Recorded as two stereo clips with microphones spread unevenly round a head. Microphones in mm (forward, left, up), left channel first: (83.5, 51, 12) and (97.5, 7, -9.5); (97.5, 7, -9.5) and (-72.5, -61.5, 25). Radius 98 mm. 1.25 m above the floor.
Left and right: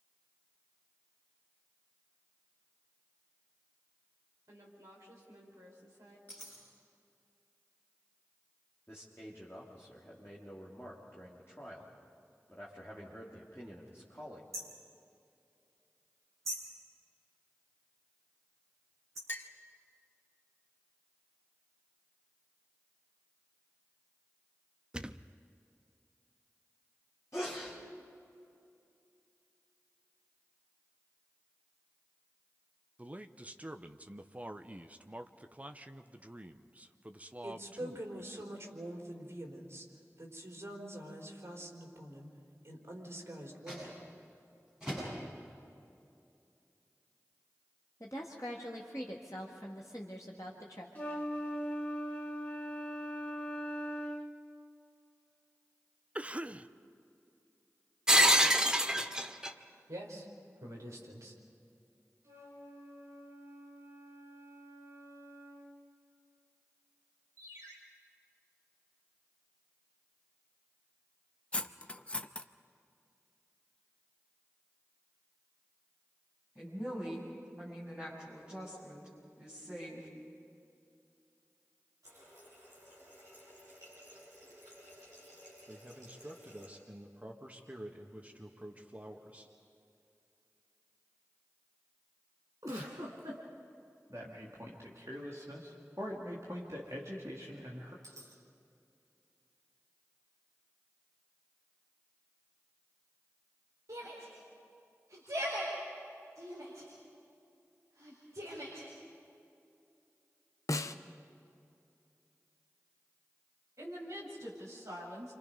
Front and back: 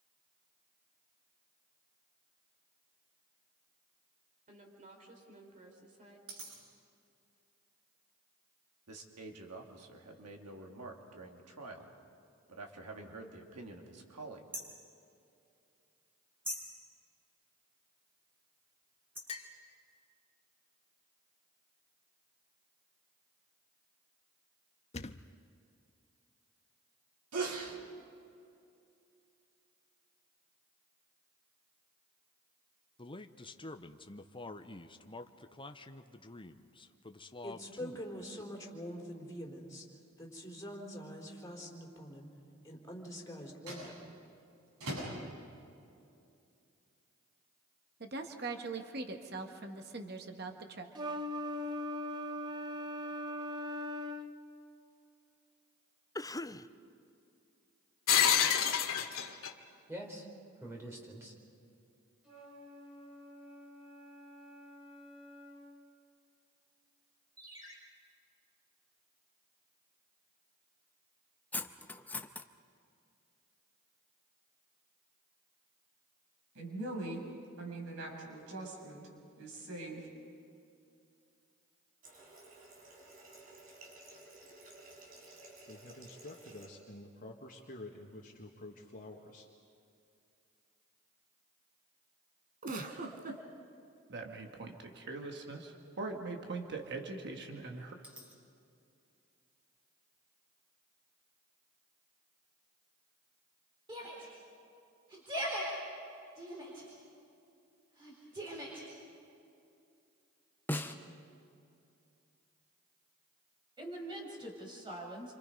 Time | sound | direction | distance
4.5 | a woman speaking | 110° right | 4.5 m
6.3 | a dropped coin | straight behind | 8 m
8.9 | a man speaking | 170° right | 3 m
14.5 | hammering | 80° right | 5 m
19.3 | a clink | 85° left | 1.9 m
24.9 | a thud | 40° left | 0.6 m
27.3 | a sneeze | 175° right | 4 m
33.0 | a man speaking | 35° right | 0.8 m
37.4 | a woman speaking | 50° right | 4.5 m
43.7 | a microwave | 160° right | 9 m
48.0 | a woman speaking | 160° left | 1.6 m
51.0 | a flute | 145° left | 0.8 m
56.1 | a cough | 40° right | 0.7 m
58.1 | breaking glass | 15° left | 1.5 m
59.9 | a man speaking | 80° right | 4.5 m
62.2 | a flute | 70° right | 6 m
67.4 | a ringtone | 90° right | 6.5 m
71.5 | cutlery clinking | 115° left | 0.6 m
76.5 | a woman speaking | 160° right | 6.5 m
82.0 | a running tap | 115° right | 6 m
85.7 | a man speaking | 20° right | 1.7 m
92.6 | a giggle | 135° right | 2.5 m
94.1 | a man speaking | 130° right | 1.9 m
98.0 | a dropped coin | 80° right | 4.5 m
103.9 | a shout | 90° right | 4 m
110.7 | a snare drum | 95° left | 0.8 m
113.8 | a woman speaking | 95° right | 6.5 m